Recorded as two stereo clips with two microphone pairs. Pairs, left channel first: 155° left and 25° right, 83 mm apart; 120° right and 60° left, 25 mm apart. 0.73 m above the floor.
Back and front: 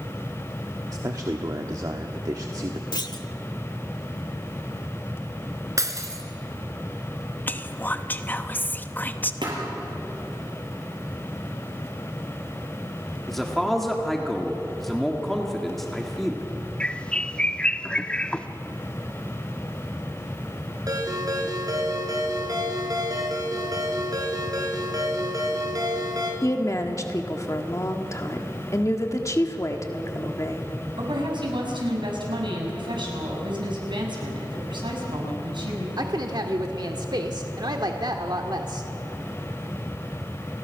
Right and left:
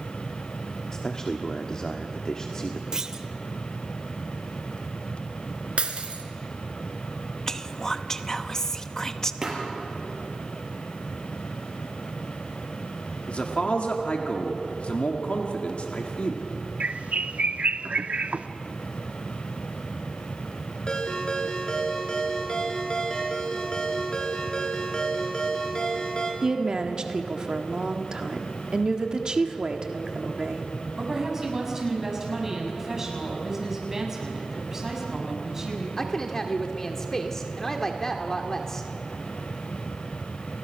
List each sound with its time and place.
0.9 s a man speaking: 60° right, 1.2 m
2.9 s a clunk: 120° left, 1.1 m
5.8 s breaking glass: 20° left, 2.5 m
7.5 s whispering: 165° right, 0.9 m
9.4 s a thud: 10° right, 5.5 m
13.3 s a man speaking: 120° right, 1.9 m
16.8 s a bird: 75° left, 0.7 m
20.9 s a ringtone: 70° right, 4 m
26.4 s a woman speaking: 110° left, 1.7 m
31.0 s a woman speaking: 15° right, 6.5 m
36.0 s a woman speaking: 50° right, 1.4 m